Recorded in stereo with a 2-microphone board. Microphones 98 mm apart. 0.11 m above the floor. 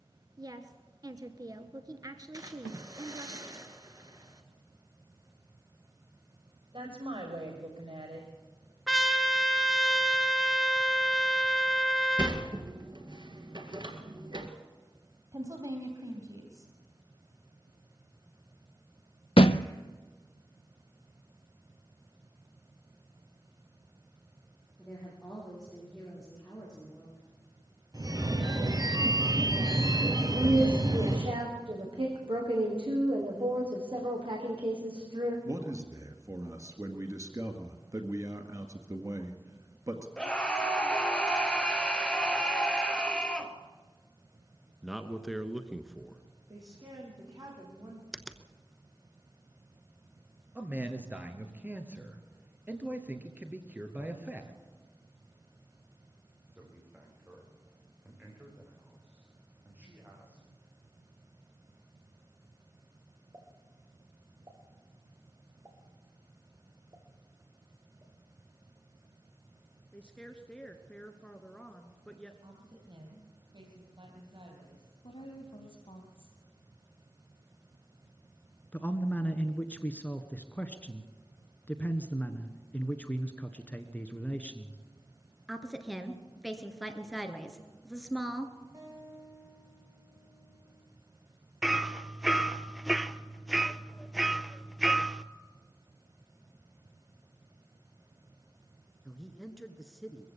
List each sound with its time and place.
0.4 s a woman speaking: 40° right (ahead or behind), 1.4 m
2.3 s a splash: 40° right (ahead or behind), 1.8 m
6.7 s a woman speaking: 65° right (ahead or behind), 5.5 m
8.9 s a trumpet: centre (ahead or behind), 1.4 m
12.2 s a sliding door: 50° right (ahead or behind), 2 m
15.3 s a woman speaking: 45° right (ahead or behind), 2.5 m
19.4 s a thud: 70° left (ahead or behind), 0.7 m
24.8 s a woman speaking: 5° left (ahead or behind), 5.5 m
27.9 s a phone ringing: 40° right (ahead or behind), 1.5 m
30.3 s a woman speaking: 60° right (ahead or behind), 6.5 m
35.5 s a man speaking: 35° right (ahead or behind), 1.8 m
40.2 s a scream: 10° left (ahead or behind), 1.9 m
44.8 s a man speaking: 5° right (ahead or behind), 1.2 m
46.5 s a woman speaking: 35° right (ahead or behind), 5.5 m
48.1 s a finger snap: centre (ahead or behind), 1.0 m
50.5 s a man speaking: 15° right (ahead or behind), 2 m
56.5 s a man speaking: 20° right (ahead or behind), 6.5 m
63.3 s a pop: 35° right (ahead or behind), 5 m
69.9 s a woman speaking: 10° left (ahead or behind), 1.2 m
72.4 s a woman speaking: 55° right (ahead or behind), 4 m
75.0 s a woman speaking: 65° left (ahead or behind), 3.5 m
78.7 s a man speaking: 15° left (ahead or behind), 1.2 m
85.5 s a woman speaking: centre (ahead or behind), 1.9 m
88.7 s a guitar: 30° right (ahead or behind), 9 m
91.6 s hammering: 5° right (ahead or behind), 0.5 m
99.0 s a man speaking: 5° left (ahead or behind), 1.5 m